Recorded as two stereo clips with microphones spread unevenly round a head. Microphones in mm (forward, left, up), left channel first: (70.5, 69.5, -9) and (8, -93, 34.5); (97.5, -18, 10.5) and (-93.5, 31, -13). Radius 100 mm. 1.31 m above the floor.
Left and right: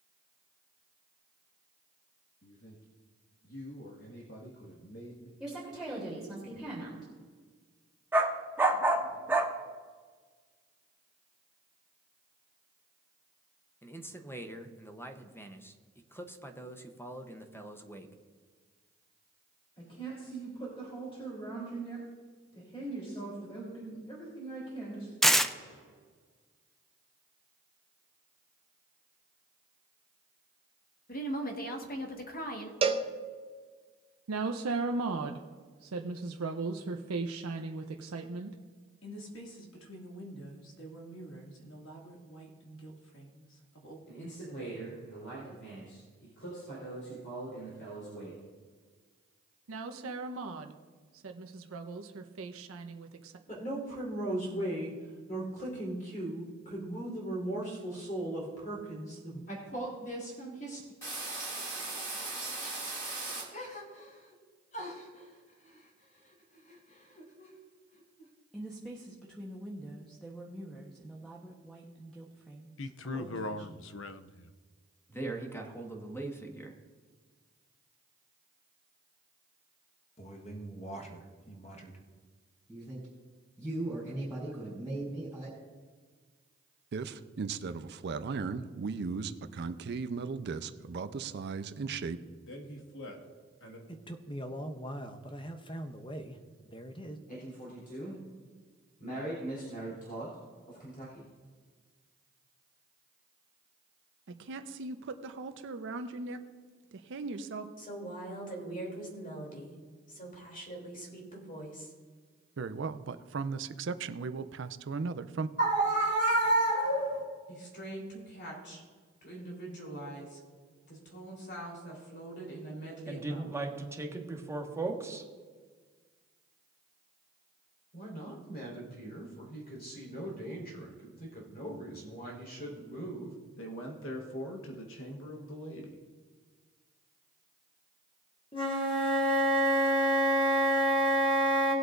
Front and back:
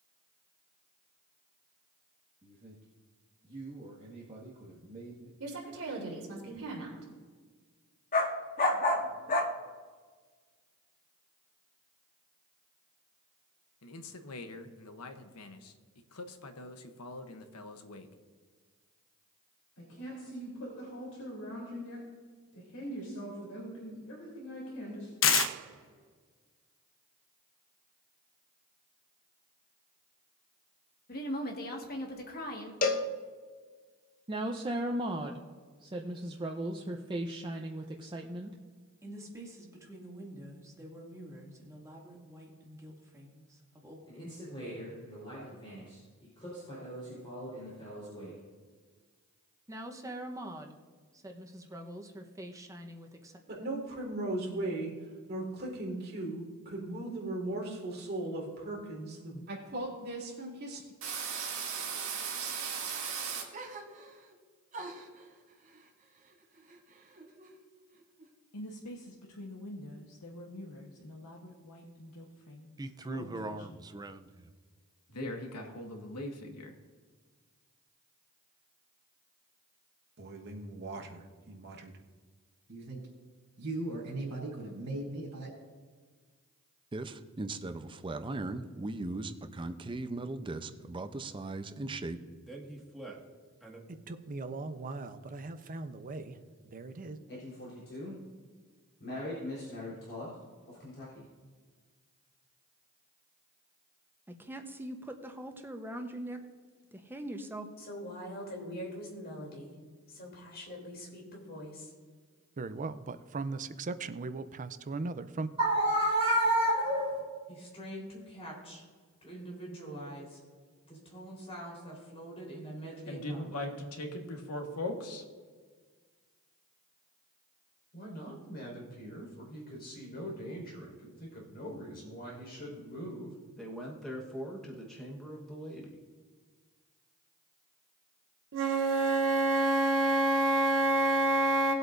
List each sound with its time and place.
2.4 s a man speaking: 100° left, 1.9 m
5.4 s a woman speaking: 155° left, 3.5 m
8.1 s a dog barking: 45° right, 1.1 m
13.8 s a man speaking: 10° right, 0.9 m
19.8 s a woman speaking: 10° left, 3.5 m
25.2 s tearing paper: 25° right, 0.5 m
31.1 s a woman speaking: 30° left, 1.8 m
32.8 s a cowbell: 60° right, 0.8 m
34.3 s a woman speaking: 125° right, 0.7 m
39.0 s a woman speaking: 90° left, 2.5 m
44.1 s a man speaking: 55° left, 4 m
49.7 s a woman speaking: 120° right, 1.0 m
53.5 s a woman speaking: 125° left, 4 m
59.5 s a woman speaking: 125° left, 3 m
61.0 s frying: 145° left, 2.5 m
63.5 s a gasp: 125° left, 1.5 m
68.5 s a woman speaking: 15° right, 1.2 m
72.8 s a man speaking: 95° left, 0.6 m
75.1 s a man speaking: 10° right, 1.7 m
80.2 s a man speaking: 130° left, 1.4 m
82.7 s a man speaking: 165° left, 4 m
86.9 s a man speaking: 140° right, 0.6 m
92.5 s a man speaking: 75° left, 1.8 m
93.9 s a man speaking: 125° left, 0.7 m
97.3 s a man speaking: 25° left, 3.5 m
104.3 s a woman speaking: 110° right, 0.9 m
107.8 s a woman speaking: 30° left, 3 m
112.6 s a man speaking: 140° right, 0.5 m
115.6 s a scream: 100° left, 5 m
117.5 s a woman speaking: 50° left, 4 m
123.1 s a woman speaking: 35° right, 1.6 m
127.9 s a man speaking: 30° left, 5 m
133.6 s a man speaking: 75° left, 1.3 m
138.5 s a flute: 140° left, 1.7 m